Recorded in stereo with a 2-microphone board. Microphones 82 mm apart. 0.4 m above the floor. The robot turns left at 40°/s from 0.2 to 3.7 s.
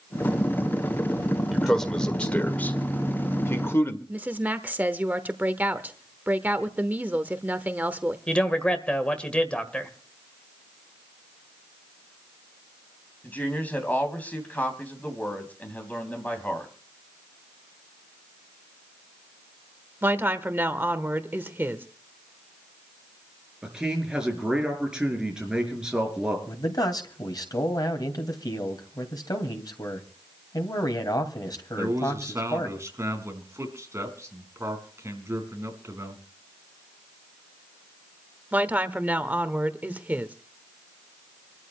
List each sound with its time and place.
1.5 s a man speaking: centre (ahead or behind), 1.6 m; by 4.0 s 30° left (ahead or behind), 1.6 m
4.1 s a woman speaking: 20° right (ahead or behind), 0.8 m
8.3 s a man speaking: 15° left (ahead or behind), 1.7 m
13.2 s a woman speaking: 20° left (ahead or behind), 3 m
20.0 s a woman speaking: 25° right (ahead or behind), 1.3 m
23.6 s a man speaking: 10° right (ahead or behind), 5 m
26.5 s a man speaking: 55° left (ahead or behind), 2.5 m
31.8 s a man speaking: 35° right (ahead or behind), 4 m
38.5 s a woman speaking: 20° right (ahead or behind), 1.1 m